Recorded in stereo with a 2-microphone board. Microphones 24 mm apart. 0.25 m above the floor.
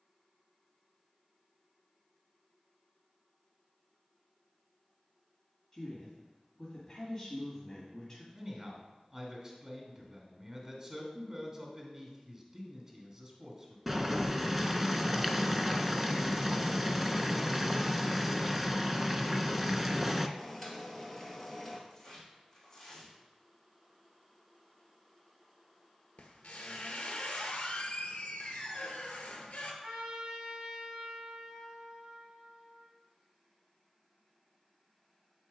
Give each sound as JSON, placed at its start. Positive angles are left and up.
{"t": 5.7, "sound": "a woman speaking", "side_deg": 15, "distance_m": 1.9}
{"t": 8.3, "sound": "a man speaking", "side_deg": -15, "distance_m": 1.5}
{"t": 13.9, "sound": "boiling", "side_deg": -10, "distance_m": 0.5}
{"t": 20.4, "sound": "boiling", "side_deg": 10, "distance_m": 1.8}
{"t": 21.9, "sound": "tearing paper", "side_deg": 20, "distance_m": 2.5}
{"t": 26.2, "sound": "a squeak", "side_deg": 60, "distance_m": 1.3}
{"t": 29.8, "sound": "a trumpet", "side_deg": -35, "distance_m": 1.7}